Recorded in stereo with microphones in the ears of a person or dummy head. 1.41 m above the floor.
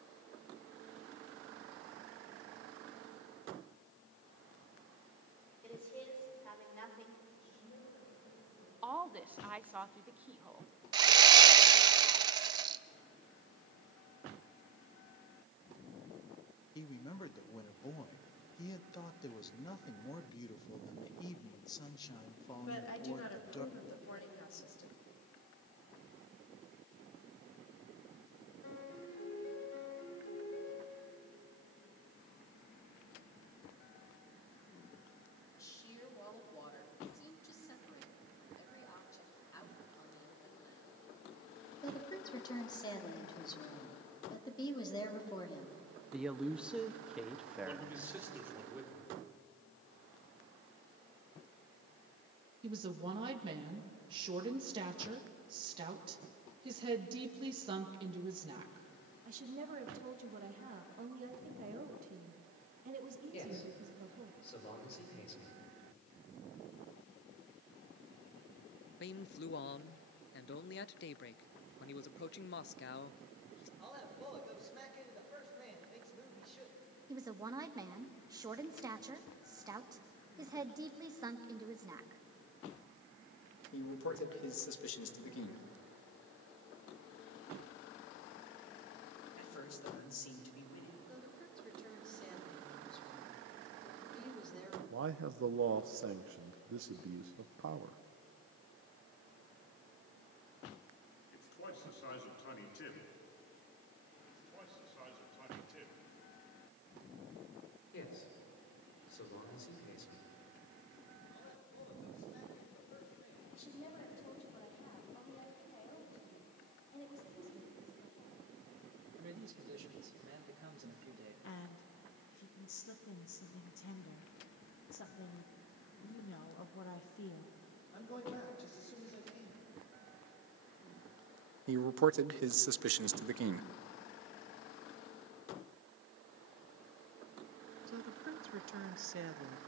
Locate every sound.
5.6 s a woman speaking: 10° left (ahead or behind), 6.5 m
7.3 s a woman speaking: 70° left (ahead or behind), 6.5 m
8.8 s a woman speaking: 15° right (ahead or behind), 0.9 m
10.9 s sawing: 20° right (ahead or behind), 0.8 m
16.8 s a man speaking: 25° left (ahead or behind), 0.9 m
22.7 s a woman speaking: 85° left, 3 m
28.6 s a piano: 80° left, 5 m
35.5 s a woman speaking: 20° left (ahead or behind), 4 m
41.8 s a woman speaking: 30° left (ahead or behind), 2.5 m
46.1 s a woman speaking: 15° right (ahead or behind), 0.9 m
47.6 s a man speaking: 5° right (ahead or behind), 3.5 m
52.6 s a woman speaking: 25° right (ahead or behind), 2.0 m
59.2 s a woman speaking: 40° right (ahead or behind), 1.7 m
63.3 s a man speaking: 35° left (ahead or behind), 6 m
69.0 s a man speaking: 45° left (ahead or behind), 0.5 m
73.8 s a man speaking: 5° left (ahead or behind), 6 m
77.1 s a woman speaking: 25° right (ahead or behind), 1.4 m
83.7 s a man speaking: 80° left, 2.5 m
89.3 s a man speaking: 80° left, 4 m
91.1 s a woman speaking: 10° left (ahead or behind), 4.5 m
94.9 s a man speaking: 70° right (ahead or behind), 0.8 m
101.3 s a man speaking: 55° left (ahead or behind), 4 m
104.3 s a man speaking: centre (ahead or behind), 5.5 m
107.9 s a man speaking: 60° left (ahead or behind), 4 m
111.3 s a man speaking: 75° left (ahead or behind), 6 m
113.5 s a woman speaking: 40° left (ahead or behind), 7 m
119.2 s a man speaking: 50° right (ahead or behind), 1.8 m
121.4 s a woman speaking: 55° left (ahead or behind), 1.2 m
127.9 s a man speaking: 40° left (ahead or behind), 4 m
131.7 s a man speaking: 80° right, 0.6 m
137.9 s a woman speaking: 70° right (ahead or behind), 0.6 m